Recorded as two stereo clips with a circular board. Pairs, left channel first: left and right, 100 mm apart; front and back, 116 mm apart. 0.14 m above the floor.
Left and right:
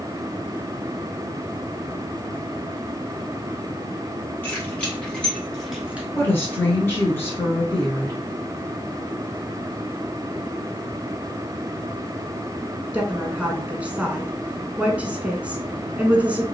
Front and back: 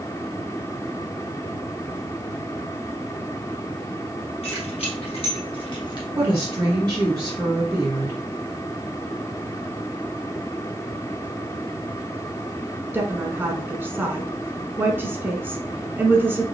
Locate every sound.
4.4 s keys jangling: 20° left, 2.5 m; by 6.0 s 25° right, 1.2 m
6.2 s a woman speaking: 145° left, 1.6 m
12.9 s a woman speaking: 145° right, 1.1 m